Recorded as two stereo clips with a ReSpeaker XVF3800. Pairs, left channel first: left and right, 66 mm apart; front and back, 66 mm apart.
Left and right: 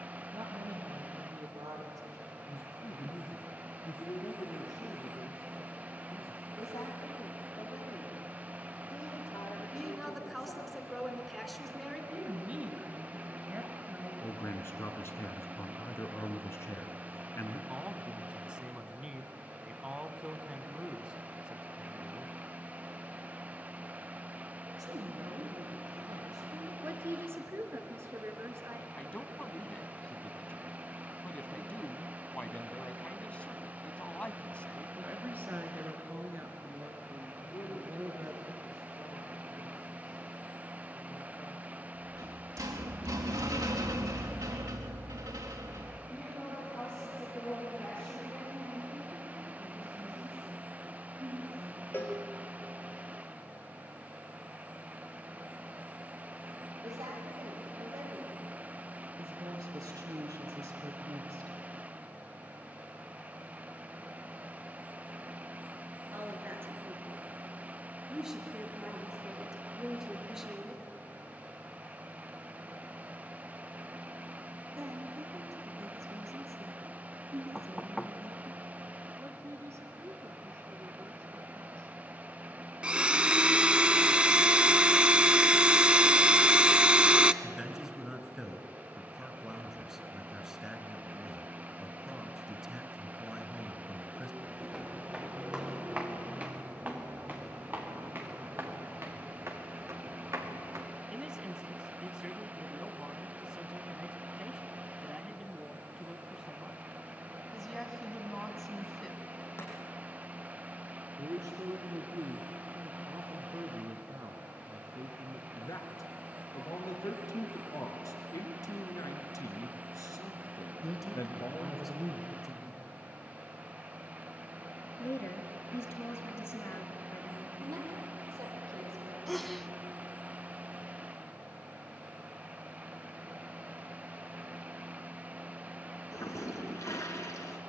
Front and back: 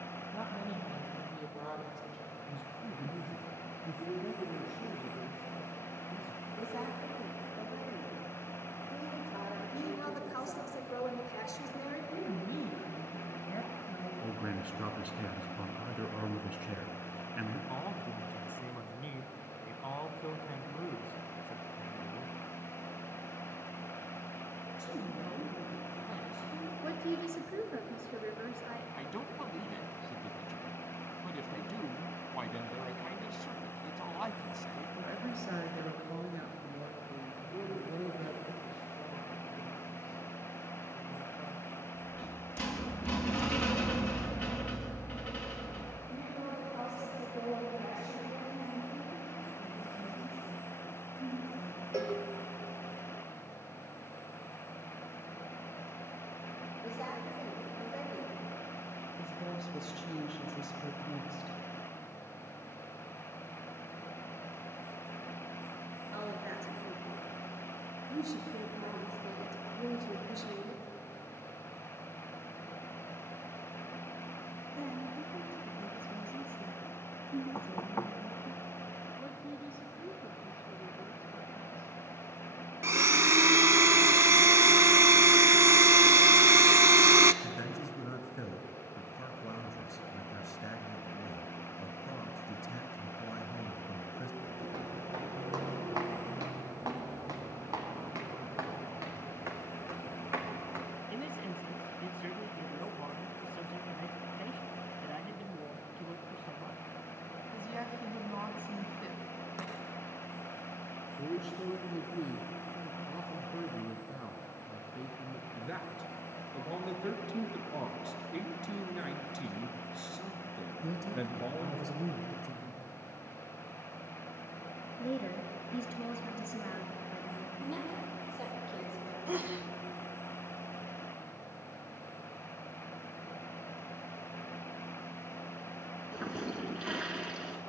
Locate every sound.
0.3 s a woman speaking: 90° right, 7 m
2.4 s a man speaking: 95° left, 2 m
6.6 s a woman speaking: 120° left, 8 m
9.7 s a woman speaking: straight ahead, 2 m
12.1 s a woman speaking: 25° right, 2.5 m
14.2 s a man speaking: 120° left, 2.5 m
17.7 s a man speaking: 30° right, 1.2 m
24.7 s a woman speaking: 100° right, 8 m
26.8 s a woman speaking: 135° right, 2.5 m
29.0 s a man speaking: 70° left, 1.1 m
35.0 s a woman speaking: 145° right, 3 m
37.4 s a man speaking: 95° left, 6 m
41.9 s a rattle: 70° right, 3.5 m
46.1 s a woman speaking: 165° left, 8.5 m
48.5 s a woman speaking: 140° right, 8.5 m
51.9 s a cowbell: 145° left, 3.5 m
56.8 s a woman speaking: 95° right, 9 m
59.2 s a woman speaking: 100° right, 5.5 m
66.1 s a woman speaking: 135° right, 3.5 m
68.1 s a woman speaking: 170° right, 4 m
74.8 s a woman speaking: 125° right, 3 m
77.5 s knocking: 5° right, 1.0 m
79.2 s a woman speaking: 125° right, 2.5 m
82.8 s a blender: 155° right, 0.6 m
87.4 s a man speaking: 10° right, 2.5 m
94.4 s footsteps: 170° right, 4.5 m; by 100.9 s 130° right, 4.5 m
101.1 s a man speaking: 150° right, 1.2 m
107.5 s a woman speaking: 175° left, 1.4 m
109.6 s chopping: 140° left, 5 m
111.2 s a man speaking: 85° right, 1.8 m
115.5 s a man speaking: 105° left, 3 m
120.8 s a man speaking: 175° right, 2.5 m
125.0 s a woman speaking: 55° left, 2.5 m
127.6 s a woman speaking: 100° right, 7.5 m
129.3 s a sneeze: straight behind, 1.1 m
136.1 s a toilet flushing: 110° left, 2 m